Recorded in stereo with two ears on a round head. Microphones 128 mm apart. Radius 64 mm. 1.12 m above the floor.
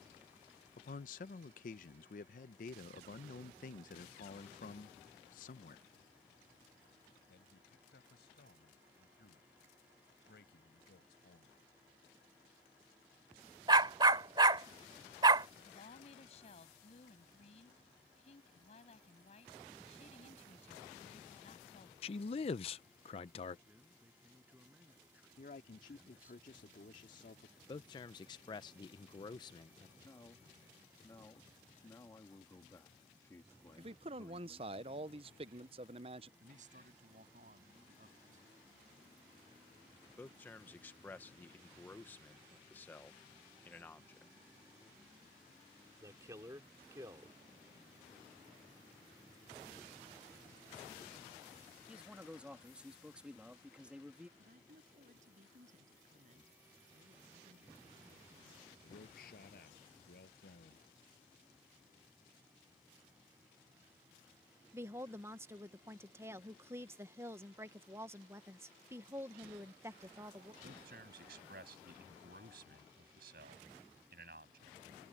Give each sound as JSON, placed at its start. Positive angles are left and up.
{"t": 0.8, "sound": "a man speaking", "side_deg": 60}
{"t": 7.3, "sound": "a man speaking", "side_deg": 85}
{"t": 13.7, "sound": "a dog barking", "side_deg": -30}
{"t": 15.6, "sound": "a woman speaking", "side_deg": 45}
{"t": 22.0, "sound": "a man speaking", "side_deg": 40}
{"t": 23.7, "sound": "a man speaking", "side_deg": -10}
{"t": 25.4, "sound": "a man speaking", "side_deg": 55}
{"t": 27.7, "sound": "a man speaking", "side_deg": 30}
{"t": 30.0, "sound": "a man speaking", "side_deg": 20}
{"t": 33.8, "sound": "a man speaking", "side_deg": -40}
{"t": 36.4, "sound": "a man speaking", "side_deg": -60}
{"t": 40.2, "sound": "a man speaking", "side_deg": 10}
{"t": 46.0, "sound": "a man speaking", "side_deg": -20}
{"t": 51.9, "sound": "a man speaking", "side_deg": -5}
{"t": 54.4, "sound": "a woman speaking", "side_deg": -55}
{"t": 58.8, "sound": "a man speaking", "side_deg": 70}
{"t": 64.7, "sound": "a woman speaking", "side_deg": -20}
{"t": 70.6, "sound": "a man speaking", "side_deg": -75}